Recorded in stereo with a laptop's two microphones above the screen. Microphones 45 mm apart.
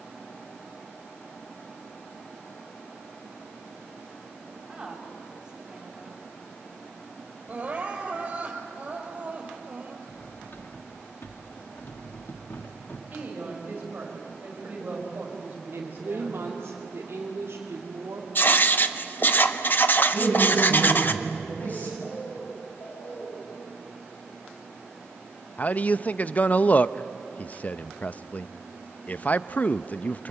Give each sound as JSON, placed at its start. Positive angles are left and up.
{"t": 4.7, "sound": "a woman speaking", "side_deg": -15, "distance_m": 5.5}
{"t": 7.5, "sound": "crying", "side_deg": -30, "distance_m": 4.5}
{"t": 10.1, "sound": "cutlery clinking", "side_deg": 55, "distance_m": 1.1}
{"t": 13.1, "sound": "a woman speaking", "side_deg": -35, "distance_m": 4.5}
{"t": 15.7, "sound": "a woman speaking", "side_deg": -60, "distance_m": 2.0}
{"t": 18.4, "sound": "writing", "side_deg": 45, "distance_m": 0.9}
{"t": 20.1, "sound": "a man speaking", "side_deg": 40, "distance_m": 6.0}
{"t": 22.0, "sound": "a bird", "side_deg": 50, "distance_m": 5.5}
{"t": 25.6, "sound": "a man speaking", "side_deg": 35, "distance_m": 0.7}